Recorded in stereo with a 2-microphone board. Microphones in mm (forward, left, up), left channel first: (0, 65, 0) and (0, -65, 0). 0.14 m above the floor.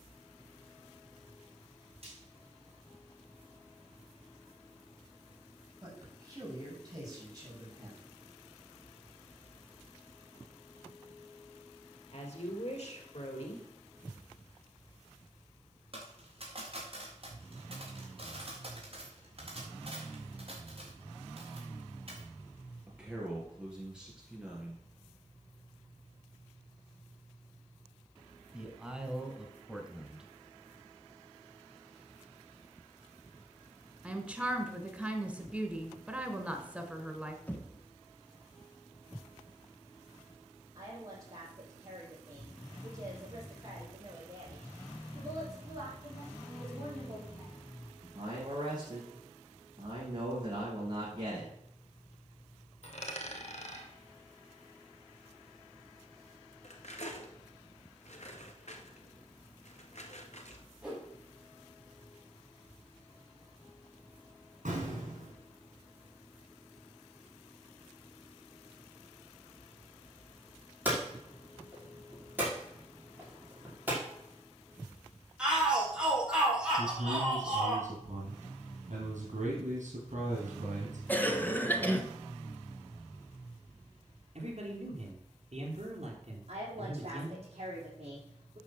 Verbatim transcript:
What peculiar taste you children have. As you wish, Brody. Carol, closing sixty-nine. The Isle of Portland. I am charmed with the kindness of beauty, but I will not suffer her lightly. I have a lunch basket to carry with me, which is aristocratic and no advantage. The bullets flew off the neck and was wonderful to them. I am arrested. I know that I will not get it. He turned his eyes upon it, and was greatly surprised by it. Everybody knew him. The Emperor liked him. I have a lunch basket to carry with me.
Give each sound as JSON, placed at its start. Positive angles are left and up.
{"t": 2.0, "sound": "frying", "side_deg": -50, "distance_m": 4.5}
{"t": 5.8, "sound": "a man speaking", "side_deg": -30, "distance_m": 7.5}
{"t": 12.1, "sound": "a woman speaking", "side_deg": 55, "distance_m": 3.0}
{"t": 15.9, "sound": "a dropped coin", "side_deg": -45, "distance_m": 4.0}
{"t": 22.9, "sound": "a man speaking", "side_deg": -5, "distance_m": 2.5}
{"t": 28.5, "sound": "a man speaking", "side_deg": -5, "distance_m": 1.5}
{"t": 34.0, "sound": "a woman speaking", "side_deg": -10, "distance_m": 1.2}
{"t": 37.5, "sound": "knocking", "side_deg": 15, "distance_m": 1.0}
{"t": 40.8, "sound": "a woman speaking", "side_deg": -25, "distance_m": 6.0}
{"t": 45.1, "sound": "a woman speaking", "side_deg": -30, "distance_m": 7.0}
{"t": 48.0, "sound": "a man speaking", "side_deg": -35, "distance_m": 6.0}
{"t": 52.8, "sound": "a dropped coin", "side_deg": 60, "distance_m": 1.9}
{"t": 56.6, "sound": "cutlery clinking", "side_deg": 65, "distance_m": 1.5}
{"t": 60.8, "sound": "a whoosh", "side_deg": -10, "distance_m": 4.5}
{"t": 64.7, "sound": "an explosion", "side_deg": -75, "distance_m": 4.5}
{"t": 70.8, "sound": "hammering", "side_deg": -15, "distance_m": 5.5}
{"t": 75.4, "sound": "a shout", "side_deg": -5, "distance_m": 4.5}
{"t": 76.8, "sound": "a man speaking", "side_deg": -70, "distance_m": 4.0}
{"t": 81.1, "sound": "a cough", "side_deg": 15, "distance_m": 1.4}
{"t": 84.3, "sound": "a man speaking", "side_deg": -60, "distance_m": 2.5}
{"t": 86.5, "sound": "a woman speaking", "side_deg": -55, "distance_m": 5.5}